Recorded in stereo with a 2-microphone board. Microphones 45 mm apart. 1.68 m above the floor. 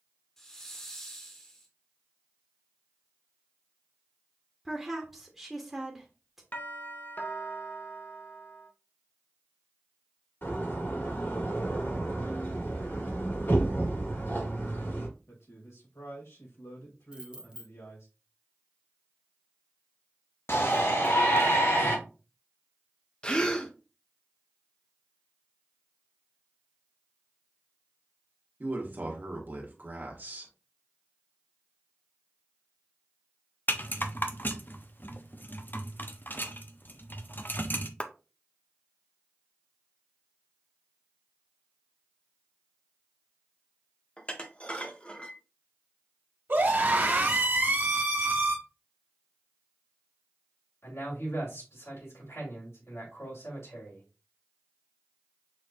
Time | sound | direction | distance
0.4 | a hiss | 10° left (ahead or behind) | 1.1 m
4.7 | a woman speaking | 5° right (ahead or behind) | 1.1 m
6.5 | a doorbell | 40° left (ahead or behind) | 0.9 m
10.4 | a door slam | 60° left (ahead or behind) | 2 m
15.3 | a man speaking | 90° left | 2.5 m
17.1 | keys jangling | 25° right (ahead or behind) | 0.7 m
20.5 | a shout | 70° left (ahead or behind) | 1.6 m
23.2 | a gasp | 20° left (ahead or behind) | 0.8 m
28.6 | a man speaking | 45° right (ahead or behind) | 1.6 m
33.7 | a rattle | 45° left (ahead or behind) | 0.6 m
38.0 | a clap | 25° left (ahead or behind) | 0.5 m
44.2 | dishes clattering | 25° left (ahead or behind) | 0.7 m
46.5 | a scream | 45° right (ahead or behind) | 1.8 m
50.8 | a man speaking | 80° left | 3.5 m